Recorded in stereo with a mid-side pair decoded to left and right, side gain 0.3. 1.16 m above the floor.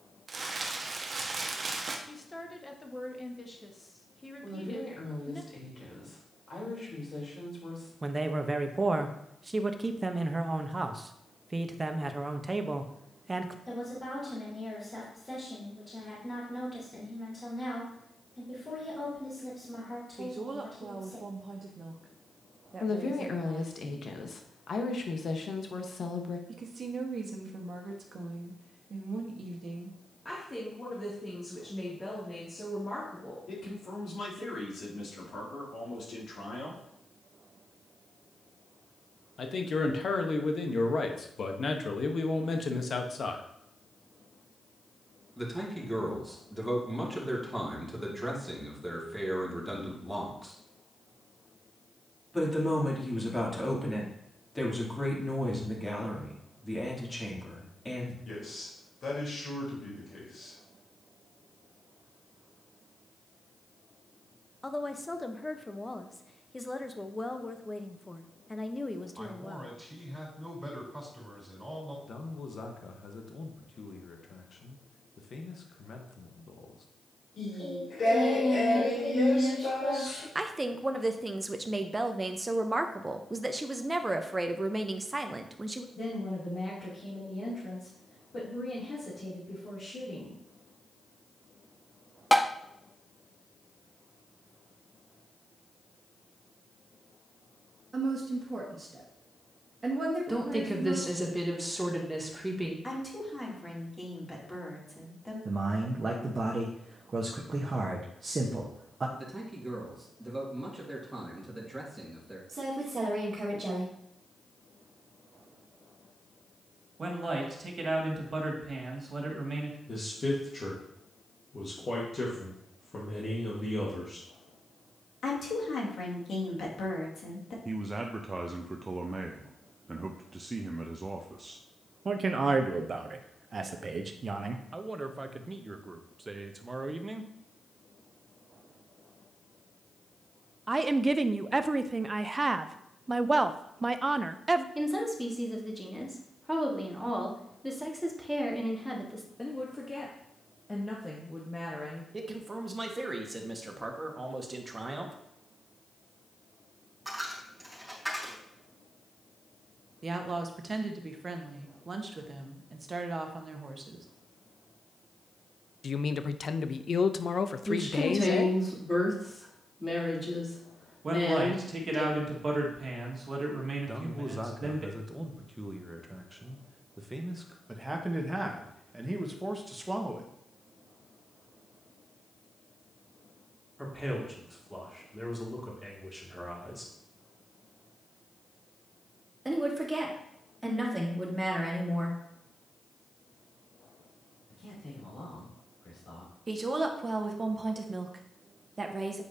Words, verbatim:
He started at the word ambitious. He repeated... In the early stages, Irish musicians were... When they were very poor, she would keep them in her own house, feed them at her own table, and... There was about him an air of self-possession which I had not noticed in him until now, and before he opened his lips, my heart told me what he would say. One pint of milk. From the very earliest ages, Irish musicians were celebrated. You could see no reason for Margaret's going in one evening. I think one of the things which made Belvane so remarkable... It confirms my theory, said Mister Parker, almost in triumph. I think you're entirely within your rights, but naturally we won't mention this outside. The Tyche girls devote much of their time to the dressing of their fair and redundant locks. But at the moment he was about to open it, there was a great noise in the gallery, the antechamber, and... Yes, that is sure to be the case. Although I seldom heard from Wallace, his letters were well worth waiting for, and I knew he was doing I well. I warrant he hath no better customers in all of... Dame Lozaka has its own peculiar attraction, the famous chrysanthemum dolls. I think one of the things which made Belvane so remarkable was that she was never afraid of remaining silent when she... Then one of the Magter came in the entrance, but Brienne hesitated before shooting. A most important step. And one that... Don't think of this as a bit of sordidness creeping. I'm too high for any game but birds, and the... The mind, like the body, grows quickly hard, simple. Uh, the Tyche girls devote much of their time to the dressing of their... Serve with celery and currant jelly. When light, take it out into buttered pans, let it remain... This fifth trick was quite different from any of the others. I'm too high for any game but birds, and the... He was advertising for Ptolemy, and hoped to see him at his office. What can I do about it? Asked the page, yawning. I wonder if I could meet your group, say, tomorrow evening? I am giving you everything I have. My wealth, my honor, ev- In some species of the genus, probably in all, the sexes pair and inhabit this- Then would forget, and nothing would matter and- It confirms my theory, said Mister Parker, almost in triumph. The outlaws pretended to be friendly, lunched with him, and started off on their horses. Do you mean to pretend to be ill tomorrow for three Which days? Contains births, marriages. When light, take it out into buttered pans, let it remain a few minutes. Then has its own peculiar attraction, the famous... But happened it had, and he was forced to swallow it. Her pale cheeks flushed. There was a look of anguish in her eyes. Then he would forget, and nothing would matter anymore. I can't take him along, Chris thought. Eat all up well with one pint of milk. Let Ray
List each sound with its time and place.
0.3 s crumpling: 55° right, 1.0 m
2.1 s a woman speaking: 25° left, 1.4 m
4.4 s a woman speaking: 50° left, 3.5 m
8.0 s a man speaking: 35° right, 0.9 m
13.7 s a woman speaking: 25° left, 3 m
20.2 s a woman speaking: 55° right, 0.8 m
22.8 s a woman speaking: 65° left, 1.2 m
26.5 s a woman speaking: 65° right, 1.4 m
30.2 s a woman speaking: 30° left, 2.5 m
33.5 s a man speaking: 70° left, 2.5 m
39.4 s a man speaking: 60° left, 1.0 m
45.4 s a man speaking: 5° right, 2.5 m
52.3 s a woman speaking: 20° left, 3 m
58.2 s a man speaking: 60° left, 3.5 m
64.6 s a woman speaking: 20° left, 0.9 m
69.2 s a man speaking: 10° right, 4 m
72.0 s a man speaking: 60° left, 1.1 m
77.4 s singing: 65° left, 3.5 m
80.3 s a woman speaking: 30° right, 0.7 m
86.0 s a woman speaking: 55° left, 3 m
92.3 s tapping: straight ahead, 0.5 m
97.9 s a woman speaking: 40° right, 1.5 m
100.3 s a woman speaking: 10° right, 2 m
102.8 s a woman speaking: 10° left, 3 m
105.5 s a man speaking: 45° right, 1.1 m
109.2 s a man speaking: 15° right, 2 m
112.5 s a woman speaking: 55° right, 1.7 m
117.0 s a man speaking: 50° right, 2 m
119.9 s a man speaking: 40° left, 1.5 m
125.2 s a woman speaking: 65° left, 2 m
127.7 s a man speaking: 35° right, 0.7 m
132.1 s a man speaking: 55° right, 0.7 m
134.7 s a man speaking: 35° right, 0.9 m
140.7 s a woman speaking: 35° right, 0.5 m
144.8 s a woman speaking: 5° right, 1.8 m
149.4 s a woman speaking: 25° left, 1.1 m
152.1 s a man speaking: 35° right, 1.4 m
157.1 s a dropped coin: 5° right, 3 m
160.0 s a woman speaking: 50° right, 1.1 m
165.8 s a man speaking: 60° left, 0.5 m
167.7 s a woman speaking: 20° left, 3 m
171.0 s a man speaking: 55° right, 1.7 m
173.8 s a man speaking: 15° right, 1.2 m
177.7 s a man speaking: 20° right, 1.4 m
183.8 s a man speaking: 5° left, 2.5 m
189.4 s a woman speaking: 20° right, 2.5 m
194.5 s a man speaking: 60° left, 3 m
196.5 s a woman speaking: 40° right, 1.2 m